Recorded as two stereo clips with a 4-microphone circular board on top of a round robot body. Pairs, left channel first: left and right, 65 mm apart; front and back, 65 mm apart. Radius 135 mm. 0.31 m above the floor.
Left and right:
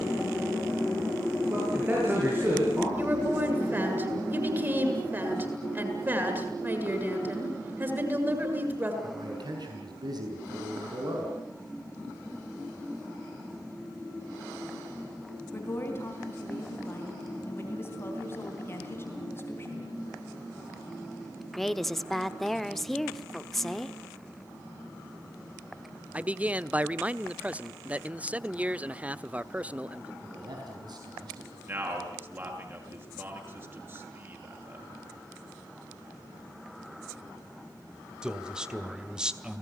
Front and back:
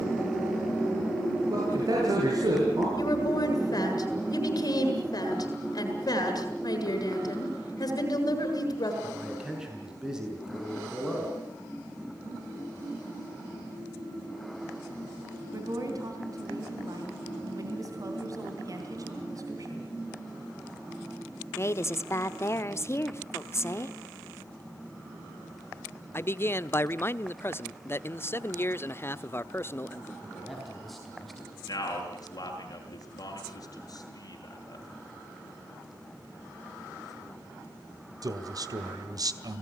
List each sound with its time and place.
1.5 s a man speaking: 155° right, 8.5 m
3.0 s a woman speaking: 30° right, 7.5 m
9.0 s a man speaking: 100° right, 6.5 m
15.5 s a woman speaking: 145° left, 3.5 m
21.6 s a woman speaking: 5° left, 1.6 m
26.1 s a man speaking: 30° right, 1.0 m
30.2 s a man speaking: 90° right, 5 m
31.7 s a man speaking: 35° right, 7 m
38.2 s a man speaking: 170° right, 2.5 m